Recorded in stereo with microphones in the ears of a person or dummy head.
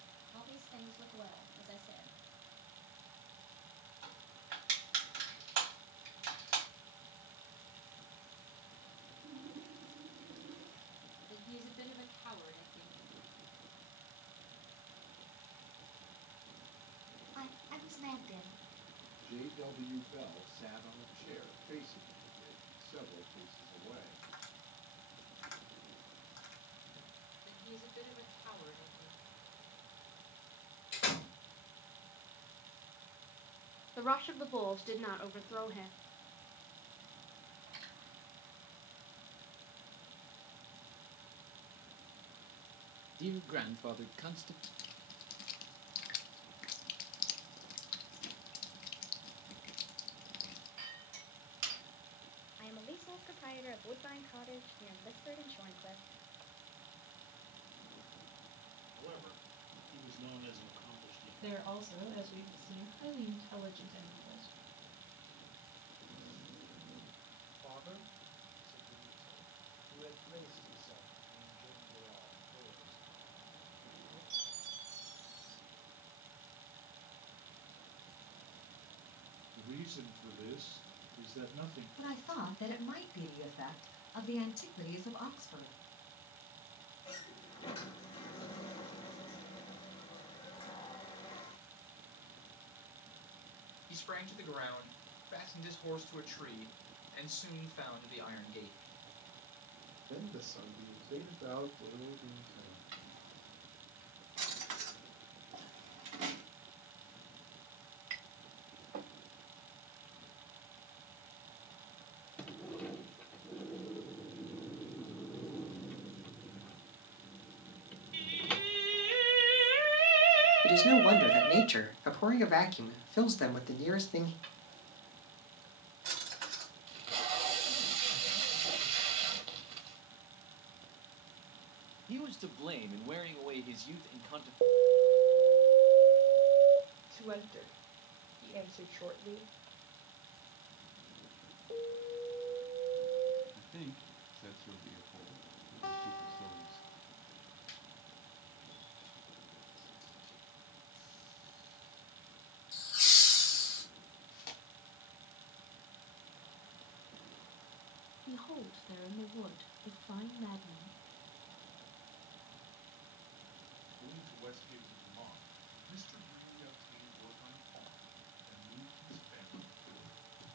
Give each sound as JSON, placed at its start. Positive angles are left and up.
{"t": 0.3, "sound": "a woman speaking", "side_deg": -60, "distance_m": 1.7}
{"t": 4.0, "sound": "crushing", "side_deg": -60, "distance_m": 2.5}
{"t": 9.2, "sound": "a splash", "side_deg": -55, "distance_m": 1.4}
{"t": 11.3, "sound": "a woman speaking", "side_deg": 50, "distance_m": 0.9}
{"t": 17.4, "sound": "a woman speaking", "side_deg": -50, "distance_m": 2.0}
{"t": 19.2, "sound": "a man speaking", "side_deg": -65, "distance_m": 1.7}
{"t": 24.2, "sound": "tapping", "side_deg": 85, "distance_m": 1.3}
{"t": 27.4, "sound": "a woman speaking", "side_deg": 65, "distance_m": 1.2}
{"t": 30.9, "sound": "a door slam", "side_deg": 55, "distance_m": 1.9}
{"t": 34.0, "sound": "a woman speaking", "side_deg": 10, "distance_m": 0.6}
{"t": 37.7, "sound": "cutlery clinking", "side_deg": -55, "distance_m": 3.0}
{"t": 43.2, "sound": "a man speaking", "side_deg": -45, "distance_m": 0.5}
{"t": 44.6, "sound": "dripping", "side_deg": 50, "distance_m": 0.5}
{"t": 50.8, "sound": "a clink", "side_deg": -55, "distance_m": 3.0}
{"t": 52.6, "sound": "a woman speaking", "side_deg": 10, "distance_m": 0.7}
{"t": 59.0, "sound": "a man speaking", "side_deg": -50, "distance_m": 2.5}
{"t": 61.4, "sound": "a woman speaking", "side_deg": -70, "distance_m": 1.4}
{"t": 66.0, "sound": "a zipper", "side_deg": -80, "distance_m": 1.7}
{"t": 67.6, "sound": "a man speaking", "side_deg": -15, "distance_m": 1.1}
{"t": 74.3, "sound": "a chime", "side_deg": -60, "distance_m": 1.4}
{"t": 79.5, "sound": "a man speaking", "side_deg": -80, "distance_m": 2.0}
{"t": 82.0, "sound": "a woman speaking", "side_deg": 70, "distance_m": 1.5}
{"t": 87.0, "sound": "a sliding door", "side_deg": 25, "distance_m": 0.5}
{"t": 93.9, "sound": "a man speaking", "side_deg": 65, "distance_m": 1.3}
{"t": 100.1, "sound": "a man speaking", "side_deg": -45, "distance_m": 1.2}
{"t": 102.9, "sound": "a drawer", "side_deg": -35, "distance_m": 1.8}
{"t": 108.1, "sound": "tapping", "side_deg": -60, "distance_m": 3.0}
{"t": 112.4, "sound": "a sliding door", "side_deg": 10, "distance_m": 0.5}
{"t": 118.1, "sound": "singing", "side_deg": -55, "distance_m": 3.0}
{"t": 120.6, "sound": "a man speaking", "side_deg": 65, "distance_m": 1.0}
{"t": 124.4, "sound": "a drawer", "side_deg": -45, "distance_m": 2.0}
{"t": 126.9, "sound": "tape being pulled", "side_deg": -30, "distance_m": 0.7}
{"t": 132.1, "sound": "a man speaking", "side_deg": -30, "distance_m": 0.5}
{"t": 134.6, "sound": "an alarm", "side_deg": -55, "distance_m": 0.5}
{"t": 137.1, "sound": "a woman speaking", "side_deg": -15, "distance_m": 1.0}
{"t": 141.7, "sound": "an alarm", "side_deg": -60, "distance_m": 1.6}
{"t": 143.6, "sound": "a man speaking", "side_deg": 5, "distance_m": 0.8}
{"t": 145.8, "sound": "a guitar", "side_deg": 55, "distance_m": 1.1}
{"t": 147.7, "sound": "laughter", "side_deg": 70, "distance_m": 1.5}
{"t": 154.3, "sound": "tearing paper", "side_deg": 50, "distance_m": 0.8}
{"t": 158.3, "sound": "a woman speaking", "side_deg": 65, "distance_m": 0.8}
{"t": 164.0, "sound": "a man speaking", "side_deg": -80, "distance_m": 1.9}
{"t": 169.1, "sound": "a cupboard door", "side_deg": 50, "distance_m": 1.6}